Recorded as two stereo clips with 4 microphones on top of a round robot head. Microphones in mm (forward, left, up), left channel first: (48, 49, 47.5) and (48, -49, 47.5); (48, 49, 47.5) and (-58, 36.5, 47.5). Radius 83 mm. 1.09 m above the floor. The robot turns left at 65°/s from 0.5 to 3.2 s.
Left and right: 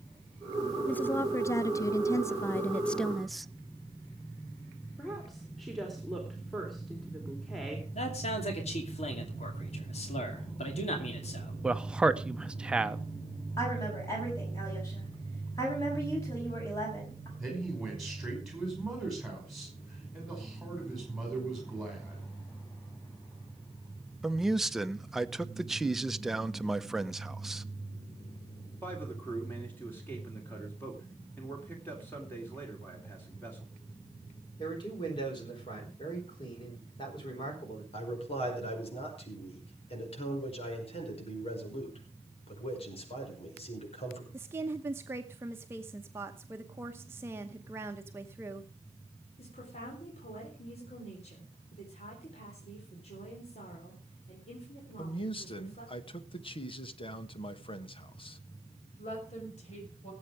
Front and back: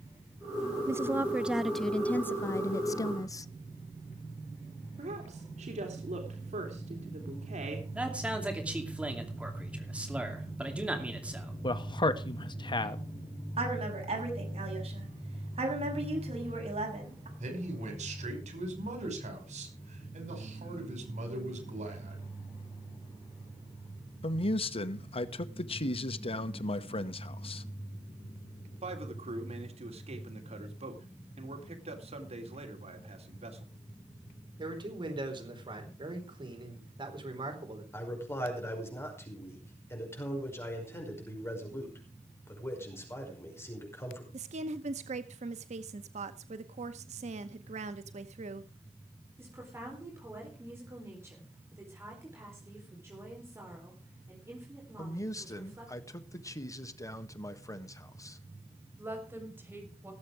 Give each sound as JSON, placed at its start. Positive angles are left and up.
{"t": 0.9, "sound": "a woman speaking", "azimuth_deg": 150, "distance_m": 0.5}
{"t": 5.0, "sound": "a woman speaking", "azimuth_deg": 180, "distance_m": 2.5}
{"t": 8.0, "sound": "a man speaking", "azimuth_deg": 110, "distance_m": 2.5}
{"t": 11.6, "sound": "a man speaking", "azimuth_deg": -15, "distance_m": 0.9}
{"t": 13.6, "sound": "a woman speaking", "azimuth_deg": 160, "distance_m": 6.0}
{"t": 17.4, "sound": "a man speaking", "azimuth_deg": 180, "distance_m": 5.5}
{"t": 24.2, "sound": "a man speaking", "azimuth_deg": -5, "distance_m": 1.0}
{"t": 28.8, "sound": "a man speaking", "azimuth_deg": 165, "distance_m": 3.0}
{"t": 34.6, "sound": "a man speaking", "azimuth_deg": 145, "distance_m": 4.0}
{"t": 37.9, "sound": "a man speaking", "azimuth_deg": 75, "distance_m": 5.5}
{"t": 44.3, "sound": "a woman speaking", "azimuth_deg": -160, "distance_m": 0.9}
{"t": 49.4, "sound": "a woman speaking", "azimuth_deg": 120, "distance_m": 4.0}
{"t": 55.0, "sound": "a man speaking", "azimuth_deg": 65, "distance_m": 1.6}
{"t": 59.0, "sound": "a woman speaking", "azimuth_deg": 115, "distance_m": 5.5}